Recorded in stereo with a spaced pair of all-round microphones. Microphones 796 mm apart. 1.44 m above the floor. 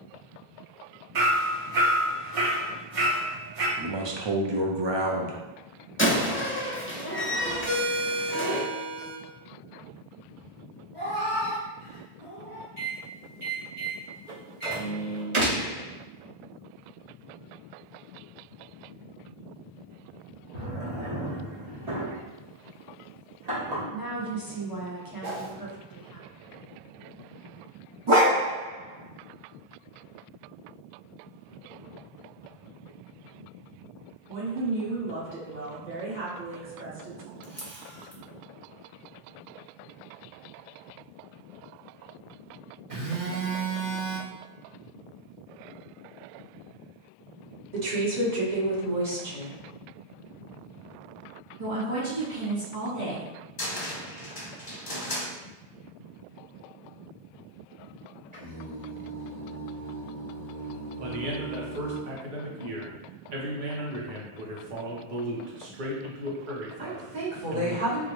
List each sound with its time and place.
1.1 s hammering: 45° right (ahead or behind), 0.8 m
3.8 s a man speaking: 40° right (ahead or behind), 0.5 m
6.0 s a door slam: 15° left (ahead or behind), 0.6 m
7.7 s a ringtone: 50° right (ahead or behind), 1.9 m
10.9 s a cat meowing: 40° right (ahead or behind), 1.8 m
12.8 s a microwave: 80° right, 1.7 m
15.3 s a gunshot: 50° right (ahead or behind), 0.9 m
20.5 s a drawer: 50° right (ahead or behind), 1.4 m
23.9 s a woman speaking: 30° left (ahead or behind), 0.6 m
25.2 s a whoosh: 75° right (ahead or behind), 1.1 m
28.1 s a dog barking: 40° right (ahead or behind), 1.1 m
34.3 s a woman speaking: 65° right (ahead or behind), 1.6 m
37.4 s a camera shutter: centre (ahead or behind), 0.8 m
42.9 s a phone buzzing: 60° right (ahead or behind), 1.6 m
47.7 s a woman speaking: 60° right (ahead or behind), 1.1 m
51.6 s a woman speaking: 40° right (ahead or behind), 1.7 m
53.6 s a cupboard door: 30° left (ahead or behind), 0.5 m
58.3 s singing: 50° right (ahead or behind), 1.6 m
61.0 s a man speaking: 75° right (ahead or behind), 0.9 m
66.8 s a woman speaking: 80° right, 1.4 m